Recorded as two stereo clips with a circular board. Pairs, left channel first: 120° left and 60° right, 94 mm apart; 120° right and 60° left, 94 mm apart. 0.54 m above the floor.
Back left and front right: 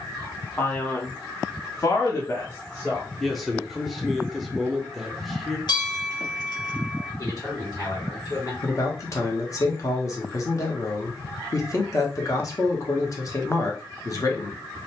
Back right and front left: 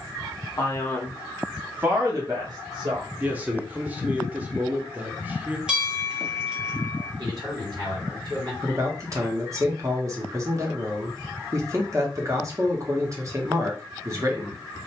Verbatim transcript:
Ion, far the best. So yes, and it comes to me at this moment that here. He determined, however, to admit. At about the time that Saint Paul was imprisoned at Rome, we think that the Gospel according to Saint Mark was written.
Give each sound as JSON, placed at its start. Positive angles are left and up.
{"t": 0.6, "sound": "a man speaking", "azimuth_deg": -170, "distance_m": 1.1}
{"t": 3.2, "sound": "a man speaking", "azimuth_deg": 25, "distance_m": 0.6}
{"t": 5.7, "sound": "a bell", "azimuth_deg": 140, "distance_m": 1.0}
{"t": 7.2, "sound": "a man speaking", "azimuth_deg": 85, "distance_m": 2.0}
{"t": 8.6, "sound": "a man speaking", "azimuth_deg": 95, "distance_m": 0.8}